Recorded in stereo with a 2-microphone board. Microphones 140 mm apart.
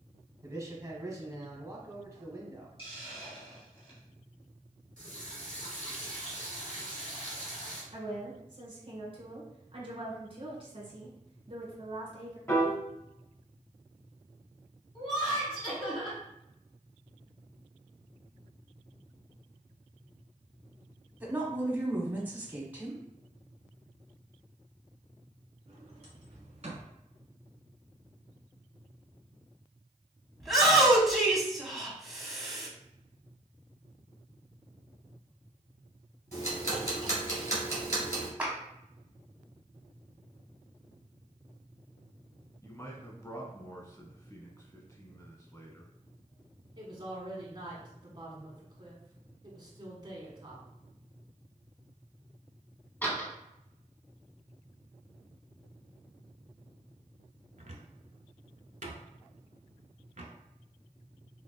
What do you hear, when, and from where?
0.4 s a man speaking: 25° right (ahead or behind), 1.0 m
2.8 s a hiss: 40° left (ahead or behind), 1.8 m
5.0 s a running tap: 60° left (ahead or behind), 1.6 m
7.9 s a woman speaking: 40° right (ahead or behind), 1.7 m
12.5 s a piano: 20° left (ahead or behind), 0.8 m
14.9 s laughter: 40° left (ahead or behind), 1.5 m
21.2 s a woman speaking: 15° right (ahead or behind), 1.1 m
25.7 s a sliding door: 55° right (ahead or behind), 1.5 m
30.4 s a shout: centre (ahead or behind), 1.1 m
36.3 s ticking: 60° left (ahead or behind), 2 m
38.4 s a clap: 10° right (ahead or behind), 1.1 m
42.6 s a man speaking: 25° left (ahead or behind), 1.3 m
46.8 s a man speaking: 30° right (ahead or behind), 1.4 m
53.0 s a door slam: 15° left (ahead or behind), 1.1 m
57.6 s a cupboard door: 65° right (ahead or behind), 0.7 m